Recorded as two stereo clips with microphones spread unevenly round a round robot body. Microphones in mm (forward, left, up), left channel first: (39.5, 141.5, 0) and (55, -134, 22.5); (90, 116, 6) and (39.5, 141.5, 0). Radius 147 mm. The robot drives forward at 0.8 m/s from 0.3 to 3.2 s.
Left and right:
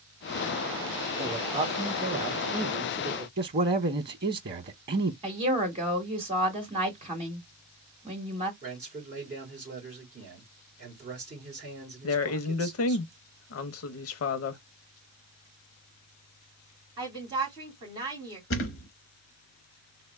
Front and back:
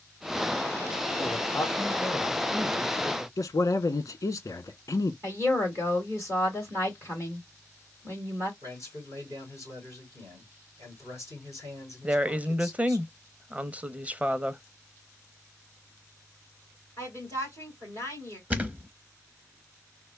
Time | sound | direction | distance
1.2 | a man speaking | 15° right | 1.2 m
3.4 | a man speaking | 40° right | 0.6 m
5.2 | a woman speaking | 160° right | 1.4 m
8.6 | a man speaking | 155° right | 2.5 m
12.0 | a woman speaking | 95° left | 0.6 m
17.0 | a woman speaking | 165° right | 2.5 m
18.5 | a thud | 100° left | 0.8 m